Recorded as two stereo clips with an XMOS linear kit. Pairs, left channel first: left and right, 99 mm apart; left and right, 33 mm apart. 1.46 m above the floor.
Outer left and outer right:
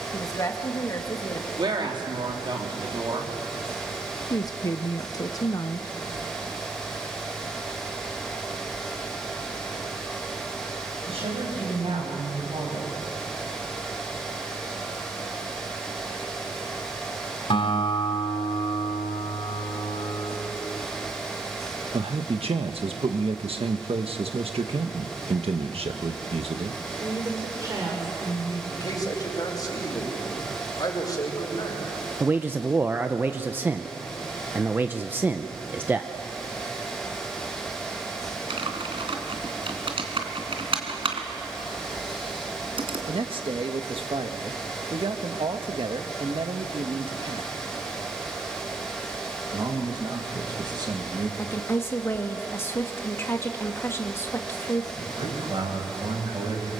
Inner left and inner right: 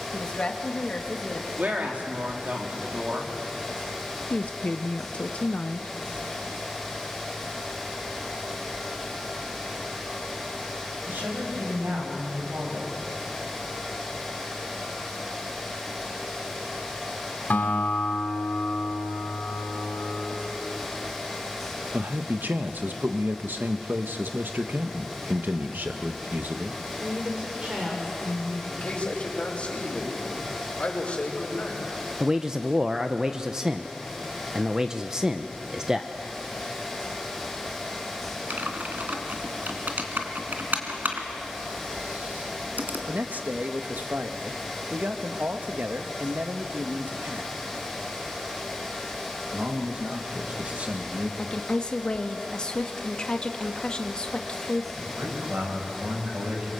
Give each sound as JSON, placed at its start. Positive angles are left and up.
{"t": 0.1, "sound": "a woman speaking", "side_deg": 35, "distance_m": 3.0}
{"t": 1.6, "sound": "a woman speaking", "side_deg": -50, "distance_m": 4.0}
{"t": 4.3, "sound": "a woman speaking", "side_deg": 35, "distance_m": 0.8}
{"t": 11.1, "sound": "a woman speaking", "side_deg": -75, "distance_m": 7.5}
{"t": 17.5, "sound": "a guitar", "side_deg": 65, "distance_m": 5.5}
{"t": 21.9, "sound": "a man speaking", "side_deg": -75, "distance_m": 1.1}
{"t": 27.0, "sound": "a woman speaking", "side_deg": -35, "distance_m": 4.5}
{"t": 28.7, "sound": "a man speaking", "side_deg": 40, "distance_m": 5.0}
{"t": 32.2, "sound": "a man speaking", "side_deg": -20, "distance_m": 0.8}
{"t": 38.5, "sound": "typing on a keyboard", "side_deg": -60, "distance_m": 3.0}
{"t": 43.1, "sound": "a man speaking", "side_deg": -60, "distance_m": 1.5}
{"t": 49.5, "sound": "a man speaking", "side_deg": -45, "distance_m": 2.0}
{"t": 51.4, "sound": "a woman speaking", "side_deg": 25, "distance_m": 1.7}
{"t": 55.0, "sound": "a man speaking", "side_deg": -55, "distance_m": 8.0}